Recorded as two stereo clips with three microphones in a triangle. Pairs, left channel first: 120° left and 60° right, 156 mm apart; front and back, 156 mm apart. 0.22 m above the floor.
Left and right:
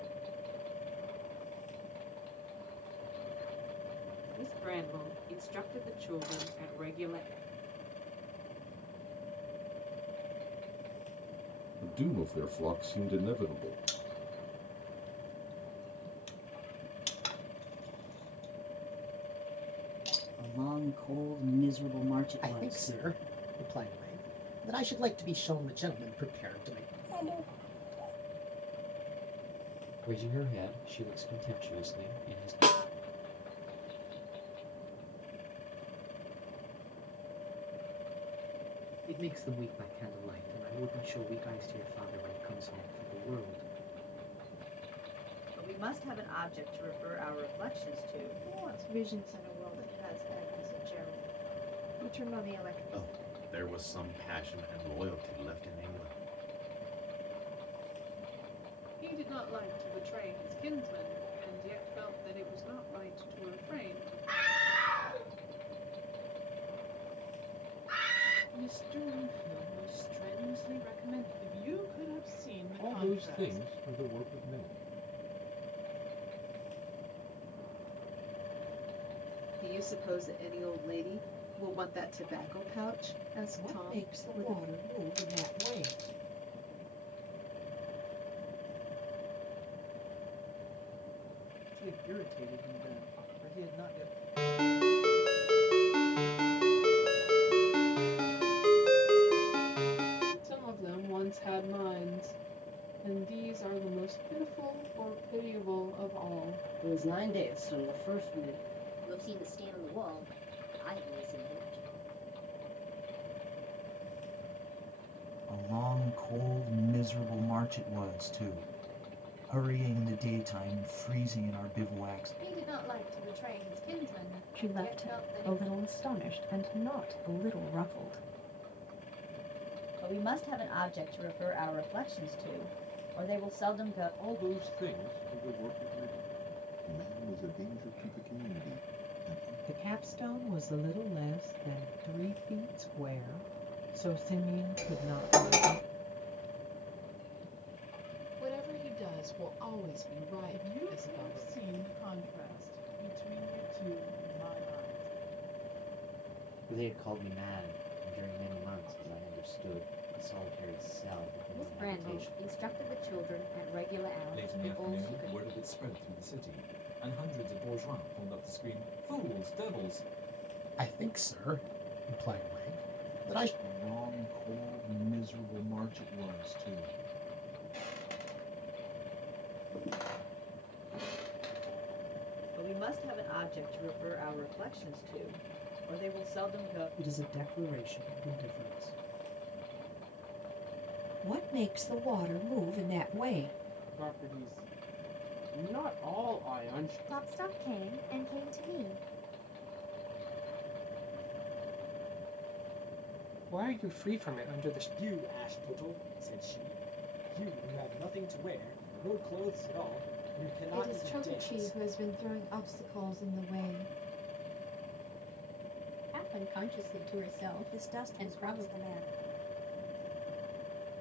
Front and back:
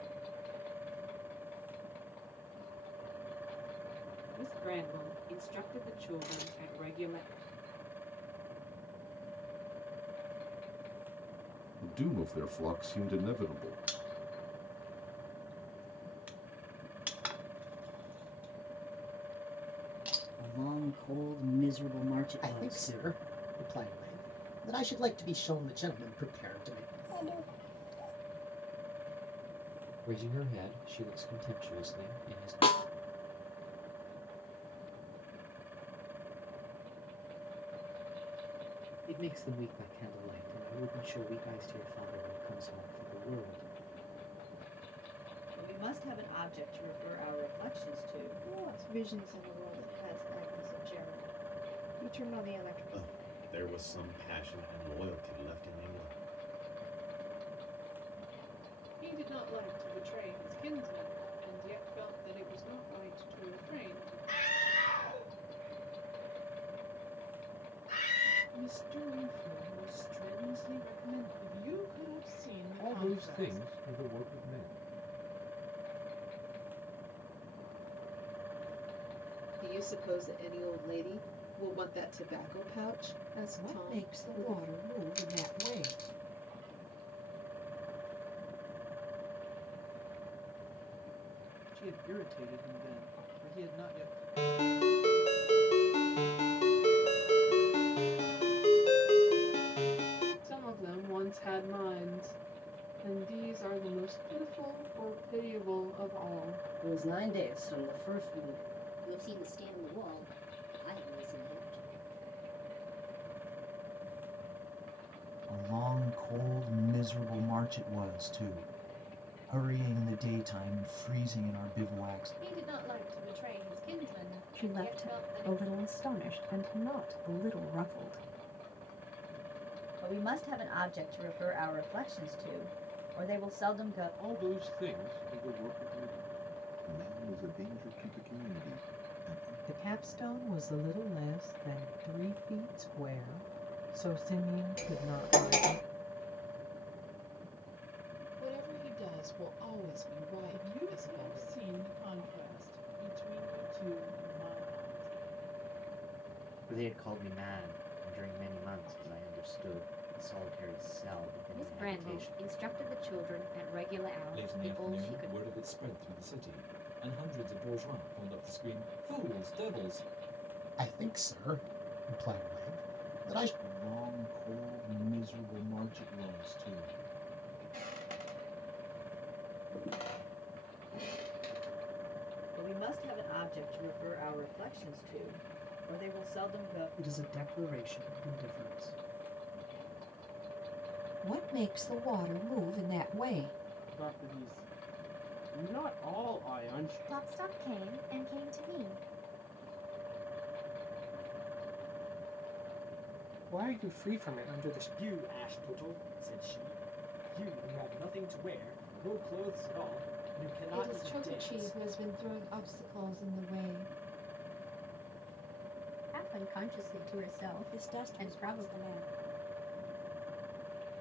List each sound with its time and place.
4.3 s a woman speaking: 30° left, 2 m
6.2 s a camera shutter: straight ahead, 2 m
11.8 s a man speaking: 85° right, 1.4 m
13.9 s a pop: 105° left, 0.9 m
20.4 s a man speaking: 10° right, 2.5 m
22.4 s a man speaking: 5° right, 1.0 m
26.9 s a child speaking: 5° left, 0.7 m
30.1 s a man speaking: 135° left, 1.6 m
32.6 s a snare drum: 40° right, 1.5 m
39.1 s a man speaking: 15° left, 2.5 m
45.6 s a woman speaking: 20° left, 2.5 m
48.5 s a woman speaking: 20° left, 2.5 m
52.9 s a man speaking: 25° left, 3 m
59.0 s a woman speaking: 25° left, 3 m
64.3 s a scream: 25° left, 3 m
68.5 s a woman speaking: 20° left, 3 m
71.4 s a woman speaking: 145° right, 1.7 m
72.8 s a man speaking: 50° right, 1.6 m
79.6 s a woman speaking: 15° left, 2.5 m
83.6 s a woman speaking: 20° right, 1.8 m
85.2 s a pop: 15° right, 2.5 m
91.8 s a man speaking: 75° left, 1.3 m
94.4 s a ringtone: 35° left, 0.9 m
100.4 s a woman speaking: 65° left, 1.7 m
106.8 s a man speaking: 50° left, 1.4 m
109.0 s a woman speaking: 20° left, 2.5 m
115.5 s a man speaking: 125° right, 1.3 m
122.4 s a woman speaking: 175° left, 1.5 m
124.5 s a woman speaking: 55° left, 1.1 m
130.0 s a woman speaking: 145° left, 1.1 m
134.2 s a man speaking: 85° left, 1.2 m
136.9 s a man speaking: 125° left, 1.1 m
139.7 s a woman speaking: 40° right, 1.6 m
144.8 s cutlery clinking: 15° left, 2 m
148.4 s a woman speaking: 25° left, 3 m
150.5 s a woman speaking: 175° right, 1.5 m
156.7 s a man speaking: 80° left, 1.3 m
161.5 s a woman speaking: 95° left, 1.0 m
164.3 s a man speaking: 170° right, 1.3 m
170.8 s a man speaking: 125° right, 1.4 m
173.6 s a man speaking: 25° left, 1.4 m
177.7 s footsteps: 150° left, 1.3 m; by 181.7 s 20° left, 2 m
182.6 s a woman speaking: 15° right, 3 m
187.0 s a man speaking: 85° left, 1.4 m
191.2 s a woman speaking: 45° right, 1.5 m
194.0 s a man speaking: 15° right, 1.1 m
197.1 s a woman speaking: 150° left, 1.0 m
203.5 s a man speaking: 140° right, 1.0 m
205.0 s a man speaking: 75° left, 1.7 m
210.7 s a woman speaking: 175° left, 1.6 m
216.1 s a woman speaking: 55° right, 1.8 m
217.7 s a woman speaking: 5° right, 1.1 m